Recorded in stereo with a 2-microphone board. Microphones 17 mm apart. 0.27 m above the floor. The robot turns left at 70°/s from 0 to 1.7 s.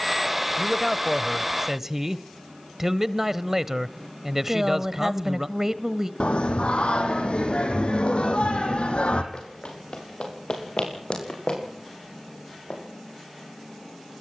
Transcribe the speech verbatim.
You look out for her, says he, till midnight and later, and if Still, she does it come, has been a great relief.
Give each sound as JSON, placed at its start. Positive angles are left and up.
{"t": 0.6, "sound": "a man speaking", "side_deg": 5, "distance_m": 0.9}
{"t": 4.5, "sound": "a woman speaking", "side_deg": -25, "distance_m": 1.1}
{"t": 6.2, "sound": "singing", "side_deg": 85, "distance_m": 3.0}
{"t": 9.3, "sound": "running footsteps", "side_deg": 55, "distance_m": 7.5}